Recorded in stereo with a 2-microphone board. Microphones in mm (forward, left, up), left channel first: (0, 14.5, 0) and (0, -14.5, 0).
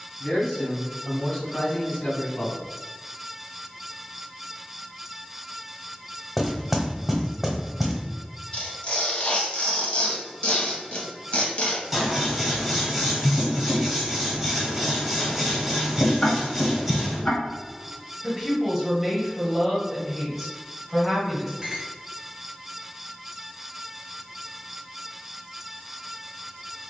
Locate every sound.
0.2 s a man speaking: 20° left (ahead or behind), 2.0 m; by 2.6 s 55° left (ahead or behind), 2 m
6.4 s knocking: centre (ahead or behind), 0.7 m
8.5 s tearing paper: 40° left (ahead or behind), 1.1 m
11.9 s scissors: centre (ahead or behind), 1.1 m
16.2 s ticking: 40° left (ahead or behind), 0.8 m
18.2 s a woman speaking: 5° right (ahead or behind), 1.2 m
21.6 s a clink: 25° right (ahead or behind), 1.5 m